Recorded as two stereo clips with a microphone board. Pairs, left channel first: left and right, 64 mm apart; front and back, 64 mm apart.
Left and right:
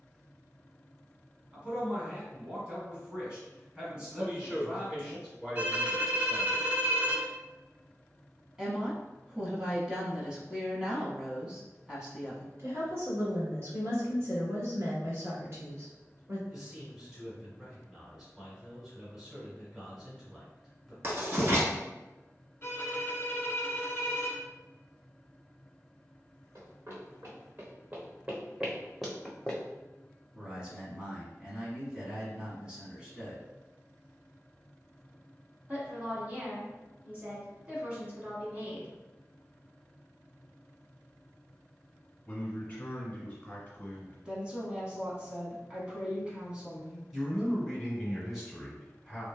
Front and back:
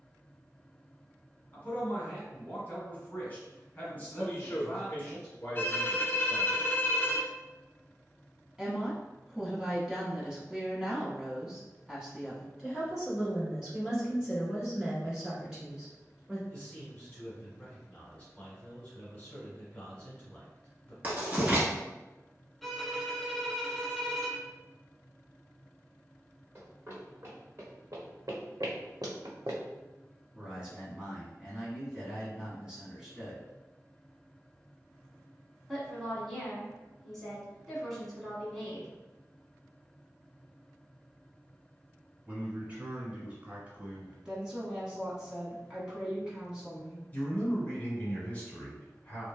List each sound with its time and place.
1.5 s a man speaking: 30° right, 1.4 m
4.2 s a man speaking: 15° right, 1.0 m
5.5 s a violin: 45° right, 0.7 m
8.6 s a woman speaking: 135° right, 1.0 m
12.6 s a woman speaking: 105° right, 2.0 m
16.5 s a man speaking: 20° right, 1.4 m
21.0 s writing: 120° right, 1.1 m
22.6 s a violin: 85° left, 0.8 m
26.6 s running footsteps: 125° right, 1.6 m; by 29.6 s 165° left, 0.9 m
30.4 s a man speaking: 140° right, 1.2 m
35.7 s a woman speaking: 90° right, 1.3 m
42.3 s a man speaking: 135° left, 1.4 m
44.2 s a woman speaking: 135° right, 1.1 m
47.1 s a man speaking: 15° right, 1.5 m